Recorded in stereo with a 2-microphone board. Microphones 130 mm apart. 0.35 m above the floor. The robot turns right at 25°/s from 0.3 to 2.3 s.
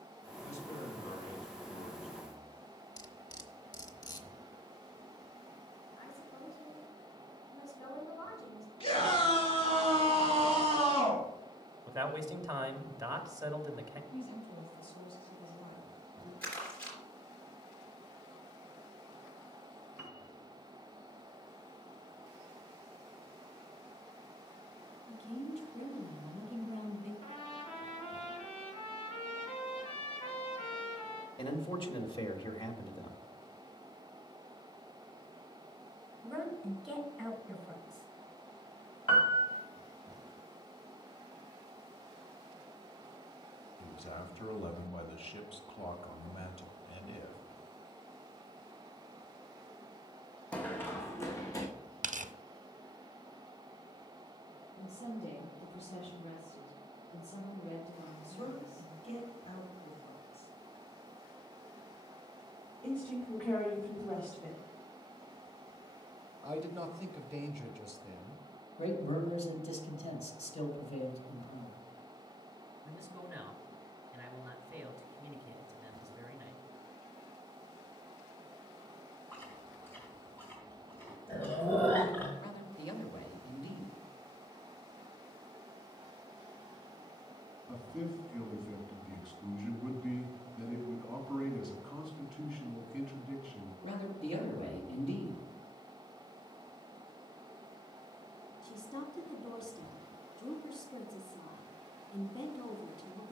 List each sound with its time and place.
0.4 s a man speaking: 25° left, 3 m; by 2.5 s 70° left, 3 m
3.0 s cutlery clinking: 30° left (ahead or behind), 0.7 m
6.0 s a woman speaking: 25° left (ahead or behind), 3.5 m
8.8 s a scream: 45° left (ahead or behind), 4.5 m
11.9 s a man speaking: 30° right (ahead or behind), 0.9 m
14.1 s a woman speaking: 50° left (ahead or behind), 2.5 m
16.4 s crumpling: 10° left (ahead or behind), 3.5 m
20.0 s a piano: 10° right (ahead or behind), 2.5 m
25.1 s a woman speaking: 65° left (ahead or behind), 2.5 m
27.2 s a trumpet: 45° left (ahead or behind), 3.5 m
31.4 s a man speaking: 45° left (ahead or behind), 1.1 m
36.2 s a woman speaking: 5° right (ahead or behind), 3 m
39.1 s a piano: 45° left (ahead or behind), 1.7 m
43.8 s a man speaking: 50° left (ahead or behind), 1.4 m
50.5 s running footsteps: 10° left (ahead or behind), 1.1 m; by 51.7 s 30° left (ahead or behind), 1.6 m
52.0 s tearing paper: 85° right, 0.5 m
54.8 s a woman speaking: 55° left (ahead or behind), 3 m
58.3 s a woman speaking: 55° left (ahead or behind), 3 m
62.8 s a woman speaking: 10° left (ahead or behind), 1.8 m
66.4 s a man speaking: 20° right (ahead or behind), 1.0 m
68.8 s a man speaking: 60° left (ahead or behind), 1.9 m
72.8 s a man speaking: 20° right (ahead or behind), 1.4 m
79.3 s chewing: 15° left (ahead or behind), 3.5 m
82.4 s a man speaking: 40° left (ahead or behind), 1.1 m
87.7 s a man speaking: centre (ahead or behind), 3.5 m
93.8 s a man speaking: 55° left (ahead or behind), 4 m
98.6 s a woman speaking: 35° left (ahead or behind), 3 m